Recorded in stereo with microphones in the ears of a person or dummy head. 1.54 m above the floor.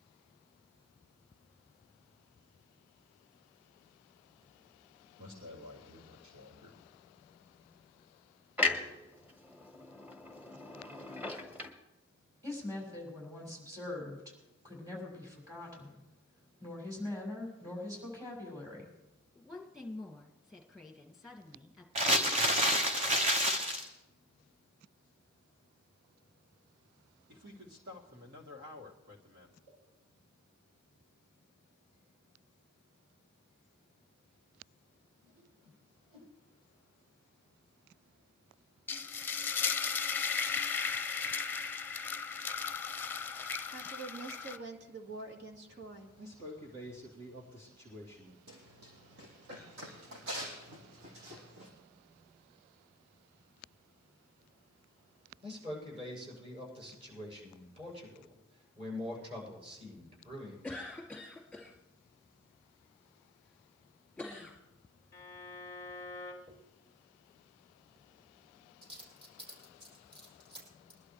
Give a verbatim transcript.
Must I lie here much longer? His method, when once observed, could never be forgotten, nor his manner, nor his vocabulary. One thing more, said Craven suddenly. At if we could stop them another hour, cried the man. Afterward, Nestor went to the war against Troy. He spoke evasively of the situation. I spoke evasively of the situation in Portugal, where more trouble seemed brewing.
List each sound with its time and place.
5.2 s a man speaking: 50° right (ahead or behind), 2.5 m
8.6 s a clunk: 10° right (ahead or behind), 1.5 m
12.4 s a woman speaking: 20° right (ahead or behind), 6 m
19.4 s a woman speaking: centre (ahead or behind), 2 m
21.9 s crumpling: 35° right (ahead or behind), 0.9 m
27.3 s a man speaking: 50° right (ahead or behind), 2 m
29.7 s a pop: 85° right, 10 m
35.2 s a whoosh: 40° right (ahead or behind), 9.5 m
38.9 s frying: 10° left (ahead or behind), 0.8 m
43.7 s a woman speaking: 65° right (ahead or behind), 1.9 m
46.2 s a man speaking: 65° right (ahead or behind), 2.5 m
48.5 s running footsteps: 50° right (ahead or behind), 2.5 m; by 51.7 s 70° right (ahead or behind), 4.5 m
55.4 s a man speaking: 35° right (ahead or behind), 7.5 m
60.6 s a cough: centre (ahead or behind), 2.5 m
65.1 s a violin: 10° left (ahead or behind), 1.7 m
66.5 s a dropped coin: 30° right (ahead or behind), 4.5 m